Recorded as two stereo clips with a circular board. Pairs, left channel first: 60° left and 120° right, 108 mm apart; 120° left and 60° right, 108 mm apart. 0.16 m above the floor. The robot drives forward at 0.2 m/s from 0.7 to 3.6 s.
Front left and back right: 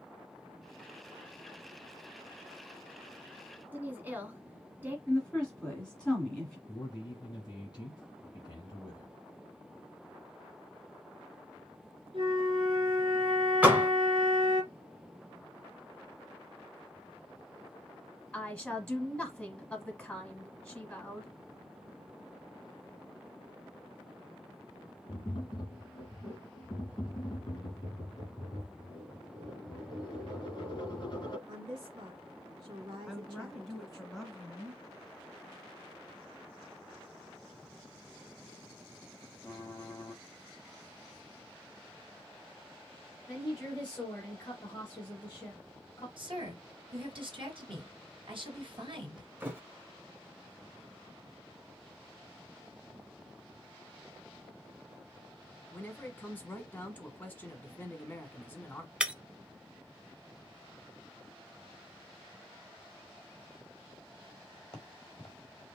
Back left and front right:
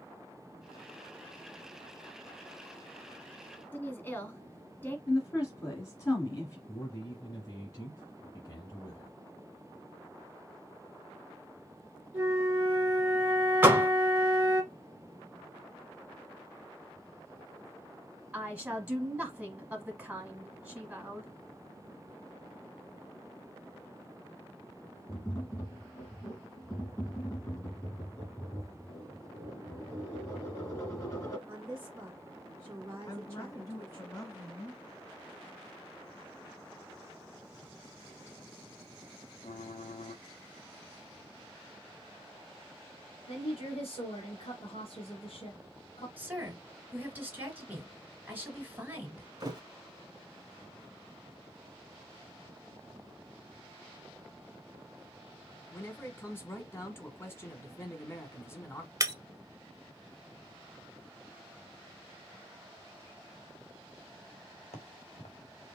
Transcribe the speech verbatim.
Sydney's ill. Dick? In the first place, tell me if you... Or the evening of the eighteenth began to wither. I shall do nothing of the kind, she vowed. On this spot shall rise I would rather do it for love, woman. Then he drew his sword and cut the hawsers of the ship. Oh, sir, you have distracted me. I shall be fine. Whenever it comes right down to a question of defending Americanism and our...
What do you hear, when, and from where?
3.7 s a woman speaking: straight behind, 1.3 m
5.1 s a woman speaking: 135° left, 1.6 m
6.7 s a man speaking: 80° left, 1.7 m
12.1 s a flute: 130° right, 1.8 m
13.6 s a door slam: 80° right, 1.1 m
18.3 s a woman speaking: 5° right, 1.1 m
25.1 s tapping: 75° left, 1.6 m
31.5 s a woman speaking: 115° right, 1.4 m
33.1 s a woman speaking: 150° left, 2.0 m
39.4 s typing on a keyboard: 125° left, 1.1 m
43.3 s a woman speaking: 120° left, 2 m
46.2 s a woman speaking: 125° right, 2.5 m
49.4 s a thud: 65° right, 0.8 m
55.7 s a man speaking: 100° left, 1.1 m
59.0 s breaking glass: 50° right, 0.6 m
64.7 s footsteps: 110° left, 2.5 m